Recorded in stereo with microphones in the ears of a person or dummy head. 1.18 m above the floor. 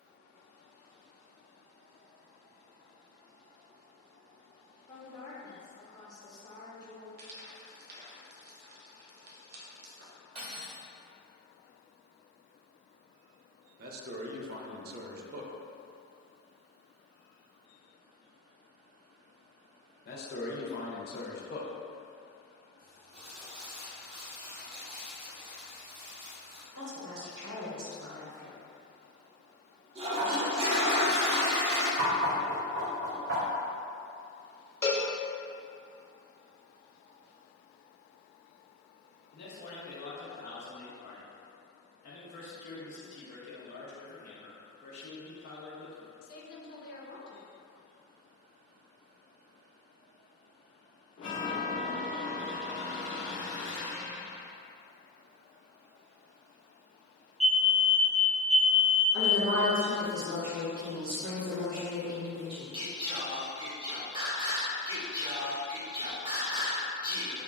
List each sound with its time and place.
4.9 s a woman speaking: 25° left (ahead or behind), 1.0 m
7.2 s frying: 55° right (ahead or behind), 0.7 m
10.3 s cutlery clinking: 40° right (ahead or behind), 1.4 m
13.8 s a man speaking: 60° right (ahead or behind), 0.6 m
20.1 s a man speaking: 50° left (ahead or behind), 0.6 m
22.8 s crumpling: 60° right (ahead or behind), 1.1 m
26.7 s a woman speaking: 70° right (ahead or behind), 1.7 m
29.9 s a toilet flushing: 35° right (ahead or behind), 0.7 m
32.0 s knocking: 60° right (ahead or behind), 0.9 m
34.8 s a cowbell: 15° left (ahead or behind), 0.6 m
39.3 s a man speaking: 60° left (ahead or behind), 1.0 m
46.2 s a woman speaking: 40° left (ahead or behind), 0.6 m
51.2 s a chime: 50° left (ahead or behind), 1.1 m
57.4 s a fire alarm: 30° right (ahead or behind), 1.3 m
59.1 s a woman speaking: 55° right (ahead or behind), 1.4 m
62.7 s singing: 25° right (ahead or behind), 0.7 m